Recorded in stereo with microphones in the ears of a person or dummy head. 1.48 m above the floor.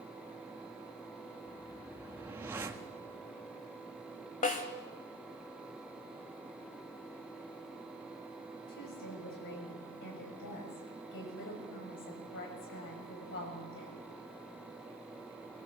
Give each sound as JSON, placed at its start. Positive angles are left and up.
{"t": 1.4, "sound": "a whoosh", "side_deg": -10, "distance_m": 1.7}
{"t": 4.4, "sound": "a snare drum", "side_deg": 40, "distance_m": 2.0}
{"t": 8.7, "sound": "a woman speaking", "side_deg": 70, "distance_m": 8.0}